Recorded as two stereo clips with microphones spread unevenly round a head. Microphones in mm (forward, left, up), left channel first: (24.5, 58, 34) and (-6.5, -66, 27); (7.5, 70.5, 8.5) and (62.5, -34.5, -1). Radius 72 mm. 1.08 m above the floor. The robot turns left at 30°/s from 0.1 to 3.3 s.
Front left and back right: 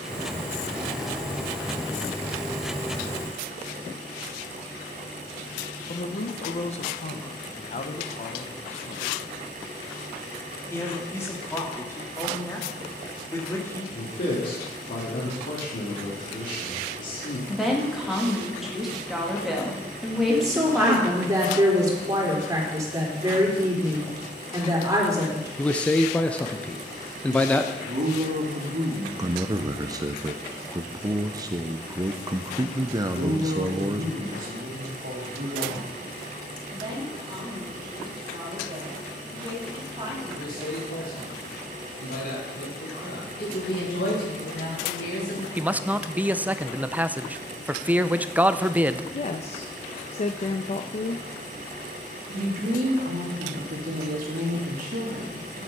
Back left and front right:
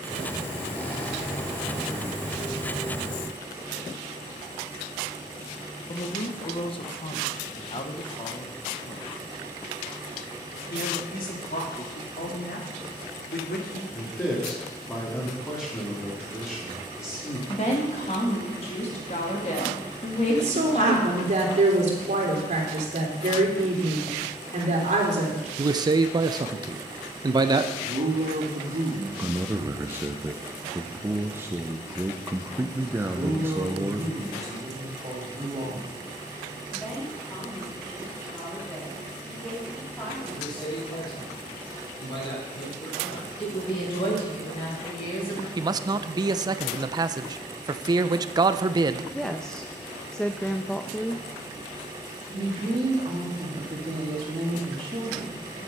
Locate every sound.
5.9 s a man speaking: 85° left, 1.1 m
10.7 s a man speaking: 150° left, 1.9 m
13.9 s a man speaking: 50° left, 3 m
17.5 s a woman speaking: 170° left, 2 m
20.3 s a woman speaking: 40° right, 3 m
25.6 s a man speaking: 5° right, 0.5 m
27.8 s a man speaking: 80° right, 2.5 m
29.2 s a man speaking: 110° right, 0.5 m
33.0 s a man speaking: 130° right, 2.5 m
36.7 s a woman speaking: 160° right, 3 m
40.3 s a man speaking: 70° left, 4 m
43.4 s a woman speaking: 75° left, 6 m
45.6 s a man speaking: 35° right, 0.5 m
49.1 s a woman speaking: 35° left, 0.6 m
52.3 s a woman speaking: 115° right, 1.9 m